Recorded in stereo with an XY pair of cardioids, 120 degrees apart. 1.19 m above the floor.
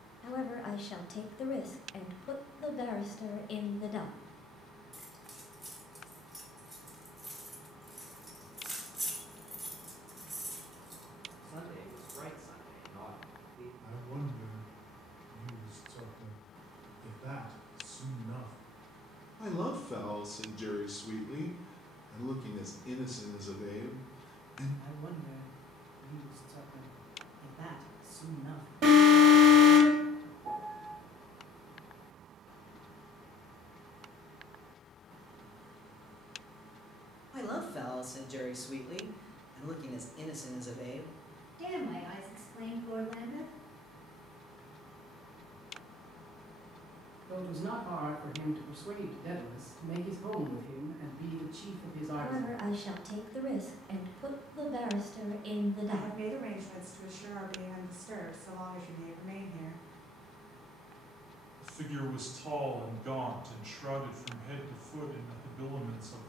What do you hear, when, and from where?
0.2 s a woman speaking: 55° left, 0.5 m
4.9 s keys jangling: 10° right, 0.9 m
11.4 s a man speaking: 30° right, 0.7 m
13.8 s a man speaking: 70° right, 1.1 m
19.4 s a man speaking: 15° left, 0.5 m
24.8 s a man speaking: 70° right, 0.8 m
28.8 s an alarm: 65° right, 1.2 m
30.4 s a piano: 55° right, 1.2 m
37.3 s a man speaking: 15° left, 0.7 m
41.6 s a woman speaking: 60° right, 1.3 m
47.3 s a man speaking: 60° right, 1.1 m
52.2 s a woman speaking: 35° right, 1.0 m
55.9 s a woman speaking: 60° right, 0.9 m
61.6 s a man speaking: 55° right, 1.1 m